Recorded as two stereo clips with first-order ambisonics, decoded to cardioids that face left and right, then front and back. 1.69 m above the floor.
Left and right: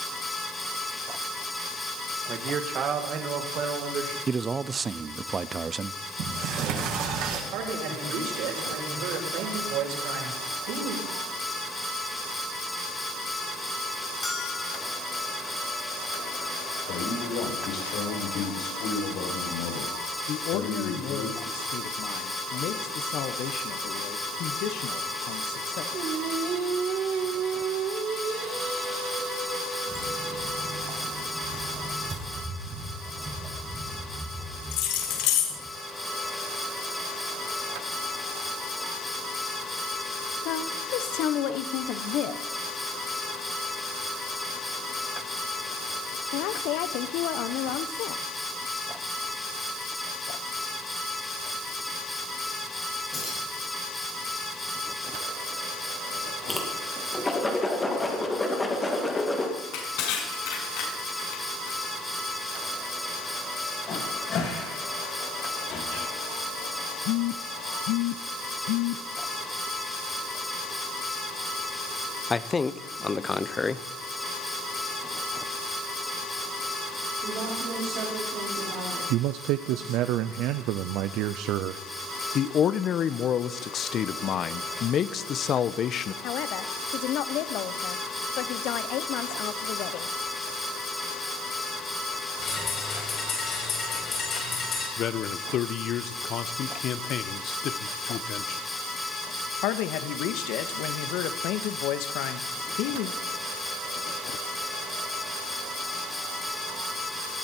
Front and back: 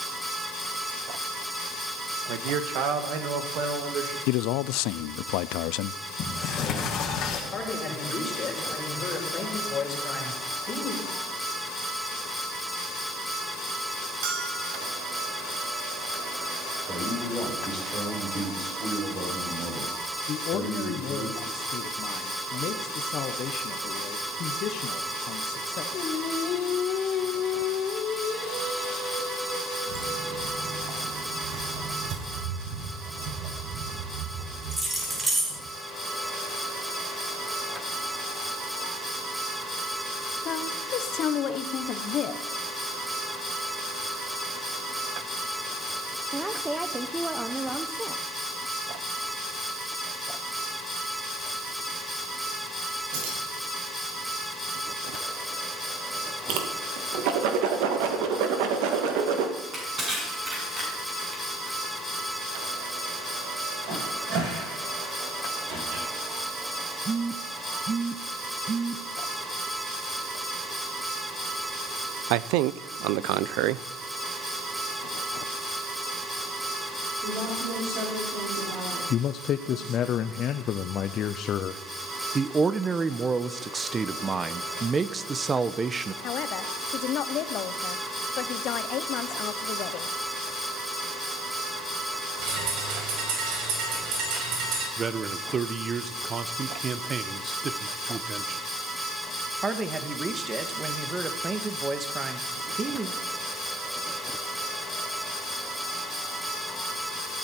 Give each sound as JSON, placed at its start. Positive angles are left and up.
{"t": 2.3, "sound": "a man speaking", "azimuth_deg": -155, "distance_m": 1.5}
{"t": 4.3, "sound": "a man speaking", "azimuth_deg": -20, "distance_m": 0.5}
{"t": 6.2, "sound": "a sliding door", "azimuth_deg": -55, "distance_m": 4.0}
{"t": 7.5, "sound": "a man speaking", "azimuth_deg": -70, "distance_m": 7.5}
{"t": 14.2, "sound": "a bell", "azimuth_deg": 165, "distance_m": 3.5}
{"t": 16.9, "sound": "a man speaking", "azimuth_deg": 115, "distance_m": 7.0}
{"t": 20.3, "sound": "a man speaking", "azimuth_deg": 50, "distance_m": 1.2}
{"t": 25.9, "sound": "singing", "azimuth_deg": -50, "distance_m": 3.5}
{"t": 29.9, "sound": "footsteps", "azimuth_deg": -155, "distance_m": 5.0}
{"t": 34.7, "sound": "keys jangling", "azimuth_deg": 105, "distance_m": 4.0}
{"t": 40.5, "sound": "a woman speaking", "azimuth_deg": 55, "distance_m": 1.2}
{"t": 46.3, "sound": "a woman speaking", "azimuth_deg": 100, "distance_m": 0.8}
{"t": 53.1, "sound": "keys jangling", "azimuth_deg": 170, "distance_m": 6.5}
{"t": 56.5, "sound": "a whoosh", "azimuth_deg": 170, "distance_m": 2.5}
{"t": 59.6, "sound": "crushing", "azimuth_deg": 115, "distance_m": 6.5}
{"t": 63.9, "sound": "a cupboard door", "azimuth_deg": 145, "distance_m": 9.0}
{"t": 67.0, "sound": "a phone buzzing", "azimuth_deg": 110, "distance_m": 0.8}
{"t": 72.3, "sound": "a man speaking", "azimuth_deg": 165, "distance_m": 0.7}
{"t": 77.2, "sound": "a woman speaking", "azimuth_deg": -140, "distance_m": 5.5}
{"t": 79.1, "sound": "a man speaking", "azimuth_deg": -55, "distance_m": 0.6}
{"t": 82.3, "sound": "a man speaking", "azimuth_deg": 120, "distance_m": 0.7}
{"t": 86.2, "sound": "a man speaking", "azimuth_deg": 50, "distance_m": 0.9}
{"t": 92.4, "sound": "a bird", "azimuth_deg": 150, "distance_m": 6.5}
{"t": 95.0, "sound": "a man speaking", "azimuth_deg": 120, "distance_m": 0.8}
{"t": 99.6, "sound": "a man speaking", "azimuth_deg": 105, "distance_m": 1.4}